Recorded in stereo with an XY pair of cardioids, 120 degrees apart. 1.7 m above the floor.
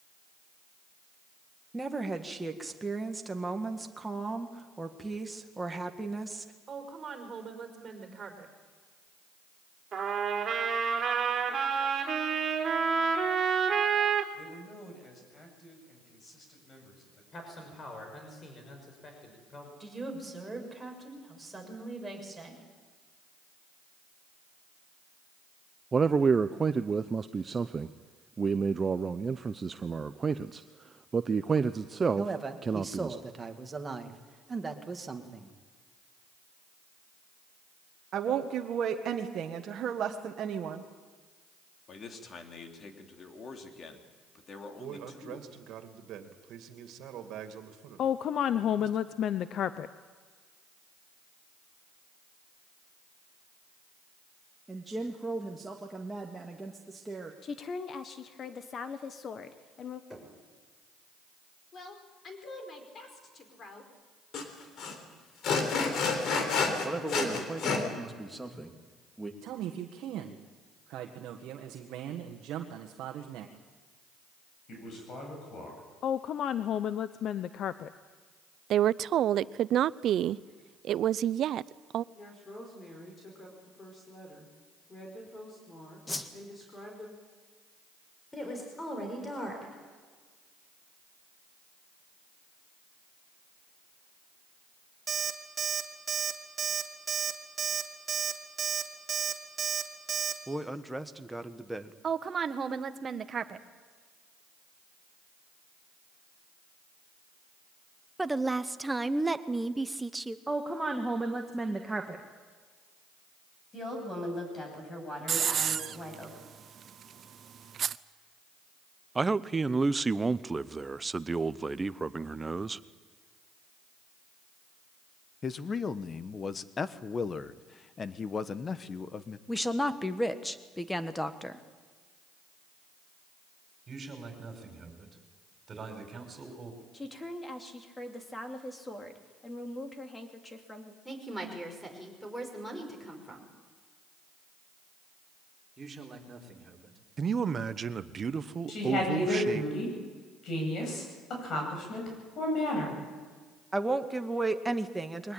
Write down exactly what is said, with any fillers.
Never had she experienced a moment's calm or peace or happiness. Oh, come on, Holman, let's mend the carpet. They were known as active and consistent members of the... Have some power, unseen and unsuspected. Did you observe, Captain, how suddenly they sank? Whatever we are acquainted with must be something. We may draw wrong inferences from our acquaintance, but the acquaintance itself However, cannot be... However, he saw that I was alive, and that was something. I won't give away anything, and to her less than anyone. By this time they had taken to their oars again, but there were only two... Boyd undressed and got into bed, placing his saddlebags on the foot of... Oh, come on, Holman, let's mend the carpet. And Jim hurled himself like a madman against the stair. She turned as she heard the sound of his sword, and... Well, I'm doing my best to grow. Whatever we are acquainted with must be something. We... Tell me if you can, cried Pinocchio as he ran and jumped on his father's neck. It was five o'clock. Oh, come on, Holman, let's mend the carpet. They were told it could not be. It was yet... Oh. Yes, Rosemary took up the first letter, read the postmark, and described the... But it was already dark. Boy undressed and got into bed. Oh, come on, Holman, let's mend the carpet. For the last time, let me beseech you. Oh, come on, Holman, let's mend the carpet. The old woman looked up with her watery eyes wide open. I hope he and Lucy won't live there, said the old lady, rubbing her nose. His real name was F. Willard, and he was a nephew of... We shall not be rich, began the doctor. You shall lack nothing, Herbert, that I the counsel or... She turned as she heard the sound of his sword, and removed her handkerchief from his... Thank you, my dear, said he, but where's the money to come from? You shall lack nothing, Herbert. Can you imagine a beautiful she oval had neither shape? Beauty, genius, accomplishment, or manner. I won't give away anything, and to her...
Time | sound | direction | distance
1.7 | a woman speaking | 15° right | 1.8 m
6.7 | a woman speaking | 35° right | 5 m
9.9 | a trumpet | 40° right | 4 m
14.3 | a man speaking | 30° left | 7.5 m
17.3 | a man speaking | 35° left | 6 m
19.8 | a woman speaking | 5° right | 6.5 m
25.9 | a man speaking | 30° right | 0.6 m
32.2 | a man speaking | 20° right | 2 m
38.1 | a woman speaking | 55° right | 1.6 m
41.9 | a man speaking | 40° left | 3 m
44.8 | a man speaking | 70° right | 2.5 m
48.0 | a woman speaking | 55° left | 0.7 m
54.7 | a woman speaking | 10° right | 1.8 m
57.4 | a woman speaking | 45° left | 1.2 m
60.1 | knocking | 15° left | 6 m
61.7 | a woman speaking | 40° left | 4.5 m
64.3 | sawing | 60° left | 3.5 m
66.8 | a man speaking | 5° right | 3 m
69.4 | a man speaking | 70° right | 1.7 m
74.7 | a man speaking | 55° left | 9.5 m
76.0 | a woman speaking | 55° left | 0.7 m
78.7 | a woman speaking | 60° right | 0.6 m
82.1 | a woman speaking | 25° left | 5 m
86.1 | a whoosh | 20° left | 1.7 m
88.3 | a woman speaking | 20° left | 5 m
95.1 | an alarm clock | 30° right | 2.5 m
100.5 | a man speaking | 5° right | 1.3 m
102.0 | a woman speaking | 35° right | 1.5 m
108.2 | a woman speaking | 10° right | 1.0 m
110.5 | a woman speaking | 10° right | 1.8 m
113.7 | a woman speaking | 25° left | 9.5 m
115.3 | a hiss | 45° right | 0.5 m
119.2 | a man speaking | 20° right | 0.7 m
125.4 | a man speaking | 30° left | 1.1 m
129.5 | a woman speaking | 10° left | 1.5 m
133.9 | a man speaking | 35° right | 6 m
136.9 | a woman speaking | 15° left | 3 m
141.1 | a woman speaking | straight ahead | 6 m
145.8 | a man speaking | 30° right | 4 m
147.2 | a man speaking | 35° right | 1.1 m
148.7 | a woman speaking | 55° left | 9.5 m
153.7 | a woman speaking | 10° right | 1.5 m